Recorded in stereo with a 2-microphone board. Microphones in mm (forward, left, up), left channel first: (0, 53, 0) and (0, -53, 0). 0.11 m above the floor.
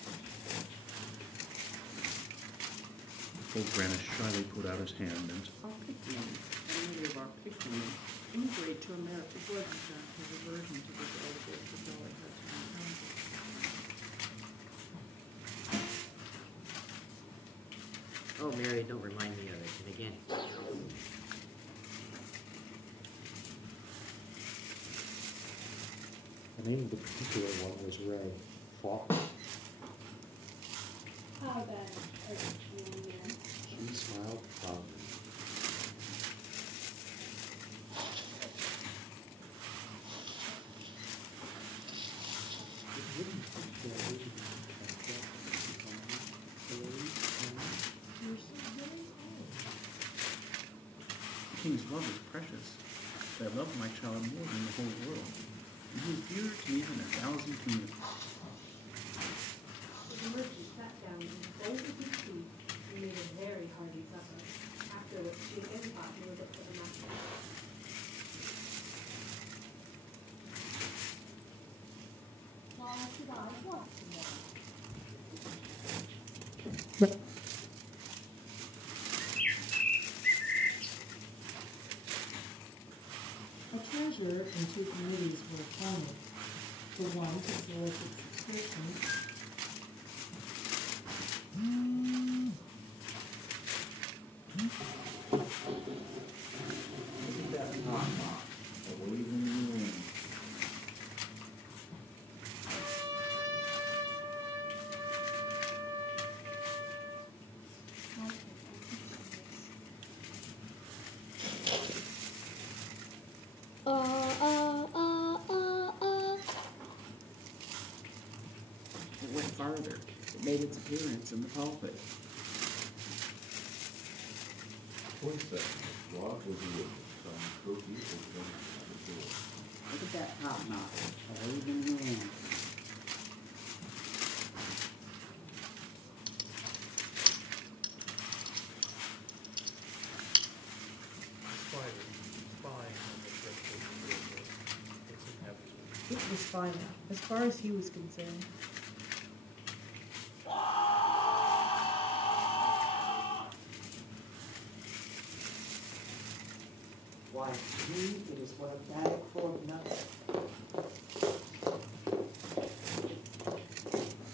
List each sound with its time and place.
3.5 s a man speaking: centre (ahead or behind), 1.3 m
5.6 s a woman speaking: 30° right (ahead or behind), 1.6 m
9.3 s a woman speaking: 20° right (ahead or behind), 1.2 m
15.7 s a guitar: 5° right (ahead or behind), 3.5 m
18.4 s a man speaking: 20° left (ahead or behind), 1.1 m
20.3 s a whoosh: 45° left (ahead or behind), 1.7 m
26.6 s a man speaking: 40° left (ahead or behind), 2 m
29.1 s a snare drum: 20° left (ahead or behind), 2.5 m
31.4 s a woman speaking: 65° right (ahead or behind), 4 m
33.7 s a man speaking: 45° right (ahead or behind), 1.9 m
37.9 s breathing: 50° right (ahead or behind), 1.2 m
43.0 s a man speaking: 50° right (ahead or behind), 2.5 m
48.2 s a woman speaking: 55° left (ahead or behind), 2.0 m
51.5 s a man speaking: 5° left (ahead or behind), 1.8 m
58.0 s breathing: 20° left (ahead or behind), 4 m
60.0 s a woman speaking: 45° right (ahead or behind), 9 m
67.0 s tearing paper: 20° right (ahead or behind), 6.5 m
72.8 s a woman speaking: 35° left (ahead or behind), 3 m
74.9 s writing: 20° right (ahead or behind), 0.8 m
79.2 s a bird: 10° left (ahead or behind), 1.7 m
83.7 s a woman speaking: 50° left (ahead or behind), 2 m
89.0 s a flute: centre (ahead or behind), 7 m
91.5 s a phone buzzing: 25° left (ahead or behind), 0.7 m
94.8 s cutlery clinking: 70° right (ahead or behind), 3 m
97.2 s a man speaking: centre (ahead or behind), 2.5 m
102.7 s a trumpet: 35° right (ahead or behind), 4.5 m
108.2 s a woman speaking: 20° left (ahead or behind), 4.5 m
111.4 s scissors: 50° right (ahead or behind), 3 m
113.9 s singing: 70° left (ahead or behind), 0.7 m
116.5 s dishes clattering: 40° left (ahead or behind), 2.5 m
119.2 s a woman speaking: 30° right (ahead or behind), 1.5 m
125.2 s a man speaking: 70° right (ahead or behind), 4.5 m
129.9 s a man speaking: 25° left (ahead or behind), 1.7 m
136.3 s typing on a keyboard: 50° right (ahead or behind), 0.8 m
141.5 s a man speaking: 25° right (ahead or behind), 1.9 m
146.1 s a woman speaking: 25° right (ahead or behind), 1.7 m
150.4 s a scream: 55° left (ahead or behind), 3.5 m
157.3 s a woman speaking: 40° right (ahead or behind), 7 m
159.1 s running footsteps: 90° right, 2.5 m; by 164.3 s 20° right (ahead or behind), 5.5 m